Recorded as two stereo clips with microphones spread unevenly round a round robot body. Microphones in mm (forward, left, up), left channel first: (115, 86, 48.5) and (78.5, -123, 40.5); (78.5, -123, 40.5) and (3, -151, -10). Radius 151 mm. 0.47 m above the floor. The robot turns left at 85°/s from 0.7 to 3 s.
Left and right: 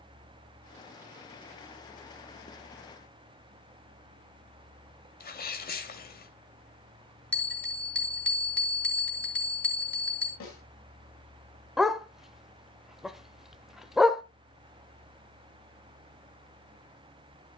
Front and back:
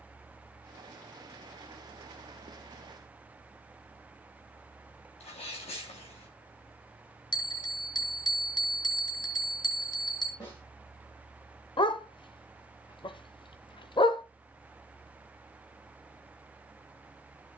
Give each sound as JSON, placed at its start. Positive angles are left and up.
{"t": 5.2, "sound": "a sneeze", "azimuth_deg": 40, "distance_m": 2.5}
{"t": 7.3, "sound": "a bell", "azimuth_deg": -5, "distance_m": 3.5}
{"t": 10.4, "sound": "a snare drum", "azimuth_deg": 100, "distance_m": 4.0}
{"t": 11.8, "sound": "a dog barking", "azimuth_deg": -10, "distance_m": 0.8}